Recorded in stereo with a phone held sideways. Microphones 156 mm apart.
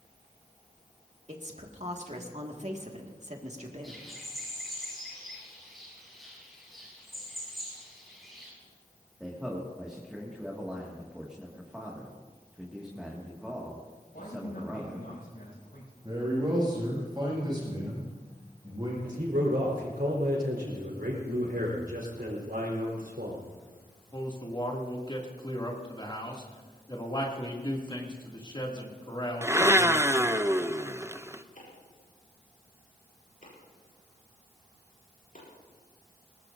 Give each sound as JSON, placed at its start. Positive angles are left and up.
{"t": 1.3, "sound": "a woman speaking", "side_deg": -45, "distance_m": 1.9}
{"t": 3.8, "sound": "a bird", "side_deg": 0, "distance_m": 6.5}
{"t": 9.2, "sound": "a man speaking", "side_deg": -5, "distance_m": 1.9}
{"t": 14.1, "sound": "a man speaking", "side_deg": 80, "distance_m": 8.0}
{"t": 16.0, "sound": "a man speaking", "side_deg": -25, "distance_m": 7.0}
{"t": 19.0, "sound": "a man speaking", "side_deg": -70, "distance_m": 4.0}
{"t": 24.1, "sound": "a man speaking", "side_deg": 30, "distance_m": 2.5}
{"t": 29.4, "sound": "a blender", "side_deg": -15, "distance_m": 0.5}
{"t": 31.6, "sound": "chopping", "side_deg": 65, "distance_m": 8.0}